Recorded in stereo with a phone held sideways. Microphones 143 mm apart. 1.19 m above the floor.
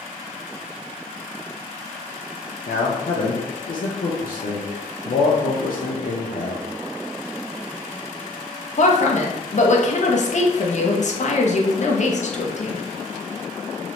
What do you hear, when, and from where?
2.7 s a man speaking: 75° left (ahead or behind), 0.5 m
8.8 s a woman speaking: 55° left (ahead or behind), 0.5 m